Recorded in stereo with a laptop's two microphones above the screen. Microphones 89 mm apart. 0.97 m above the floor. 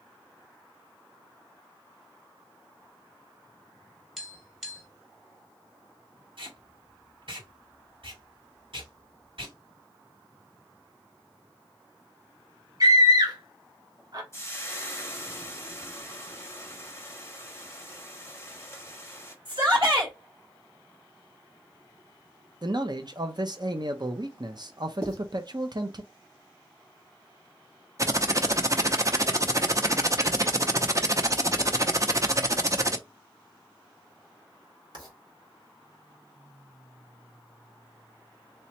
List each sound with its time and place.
4.2 s tapping: centre (ahead or behind), 1.8 m
6.4 s tape being pulled: 70° right (ahead or behind), 2.5 m
12.8 s a scream: 40° right (ahead or behind), 1.3 m
14.3 s frying: 30° left (ahead or behind), 0.7 m
19.4 s a shout: 65° right (ahead or behind), 1.8 m
22.6 s a man speaking: 50° right (ahead or behind), 0.6 m
25.0 s writing: 45° right (ahead or behind), 1.9 m
28.0 s typing on a keyboard: 35° right (ahead or behind), 0.6 m
34.9 s writing: 55° right (ahead or behind), 1.9 m